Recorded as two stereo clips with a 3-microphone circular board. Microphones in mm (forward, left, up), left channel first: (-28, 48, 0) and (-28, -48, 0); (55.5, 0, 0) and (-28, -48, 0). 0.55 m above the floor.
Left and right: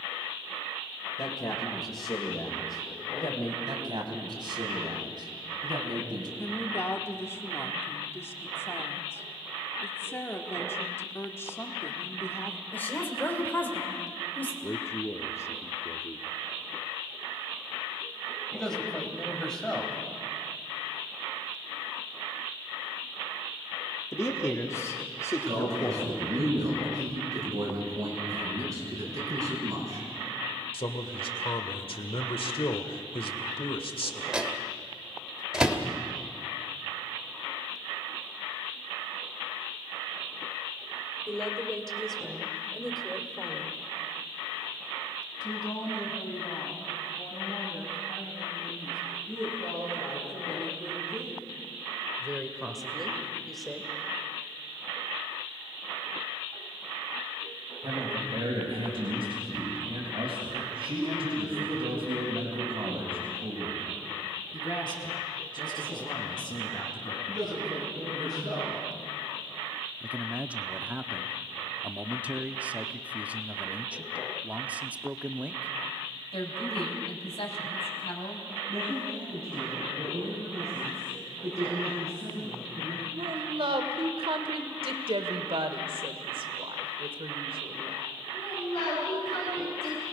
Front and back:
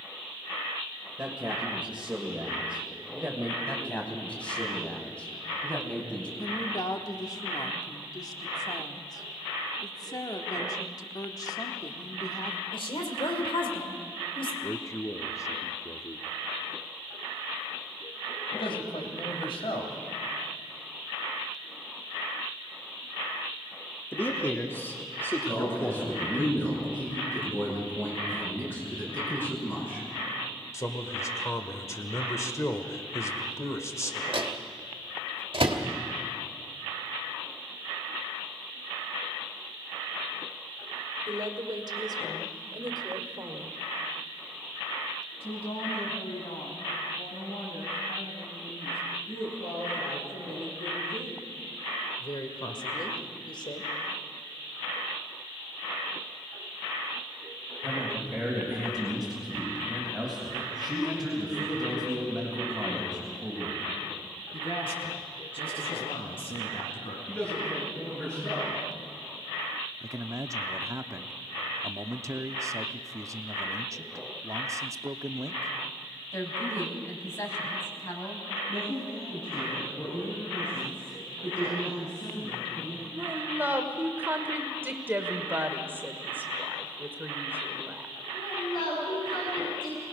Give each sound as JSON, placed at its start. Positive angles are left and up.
{"t": 1.2, "sound": "a man speaking", "azimuth_deg": 130, "distance_m": 2.0}
{"t": 3.7, "sound": "a man speaking", "azimuth_deg": -50, "distance_m": 3.0}
{"t": 6.4, "sound": "a woman speaking", "azimuth_deg": 40, "distance_m": 1.2}
{"t": 12.7, "sound": "a woman speaking", "azimuth_deg": 20, "distance_m": 2.0}
{"t": 14.6, "sound": "a man speaking", "azimuth_deg": 50, "distance_m": 0.9}
{"t": 18.5, "sound": "a man speaking", "azimuth_deg": 5, "distance_m": 3.5}
{"t": 24.1, "sound": "a man speaking", "azimuth_deg": 75, "distance_m": 1.4}
{"t": 25.5, "sound": "a man speaking", "azimuth_deg": -40, "distance_m": 7.0}
{"t": 30.7, "sound": "a man speaking", "azimuth_deg": 85, "distance_m": 1.6}
{"t": 34.3, "sound": "a microwave", "azimuth_deg": -175, "distance_m": 1.3}
{"t": 41.3, "sound": "a woman speaking", "azimuth_deg": 175, "distance_m": 1.8}
{"t": 45.4, "sound": "a woman speaking", "azimuth_deg": 45, "distance_m": 4.5}
{"t": 49.3, "sound": "a woman speaking", "azimuth_deg": 5, "distance_m": 7.5}
{"t": 52.2, "sound": "a woman speaking", "azimuth_deg": 0, "distance_m": 1.9}
{"t": 57.8, "sound": "a man speaking", "azimuth_deg": -60, "distance_m": 3.5}
{"t": 64.5, "sound": "a man speaking", "azimuth_deg": 50, "distance_m": 4.5}
{"t": 67.3, "sound": "a man speaking", "azimuth_deg": -45, "distance_m": 8.0}
{"t": 70.0, "sound": "a man speaking", "azimuth_deg": -150, "distance_m": 0.7}
{"t": 76.3, "sound": "a woman speaking", "azimuth_deg": 90, "distance_m": 4.0}
{"t": 78.7, "sound": "a woman speaking", "azimuth_deg": -35, "distance_m": 6.0}
{"t": 83.1, "sound": "a woman speaking", "azimuth_deg": -80, "distance_m": 1.6}
{"t": 88.3, "sound": "a woman speaking", "azimuth_deg": 60, "distance_m": 7.5}